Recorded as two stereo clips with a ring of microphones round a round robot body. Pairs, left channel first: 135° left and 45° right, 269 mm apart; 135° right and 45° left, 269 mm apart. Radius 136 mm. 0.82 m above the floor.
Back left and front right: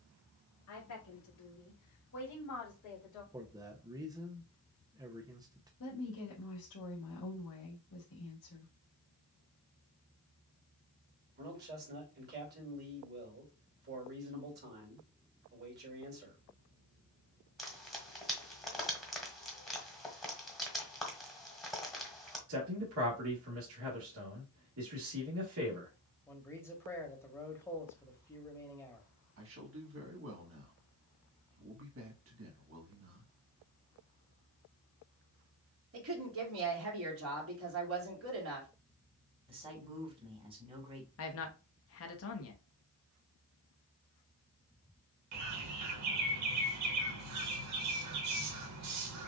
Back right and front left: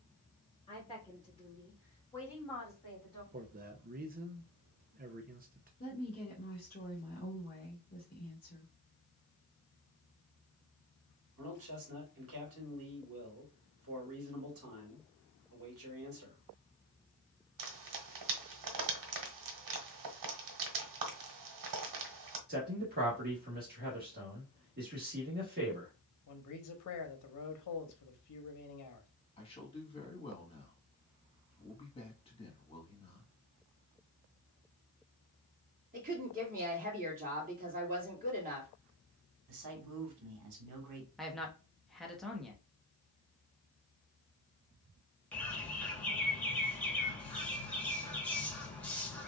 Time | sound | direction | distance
0.7 | a woman speaking | 155° left | 1.9 m
3.3 | a man speaking | 20° left | 0.7 m
5.8 | a woman speaking | 170° left | 1.9 m
11.4 | a man speaking | 10° left | 2.5 m
17.6 | frying | 45° left | 1.4 m
22.5 | a man speaking | 10° right | 1.8 m
26.3 | a man speaking | 145° right | 1.3 m
29.4 | a man speaking | 70° right | 1.4 m
35.9 | a woman speaking | 10° right | 2.5 m
39.5 | a man speaking | 25° left | 1.9 m
41.2 | a man speaking | 135° left | 1.1 m
45.3 | a bird | 50° right | 1.3 m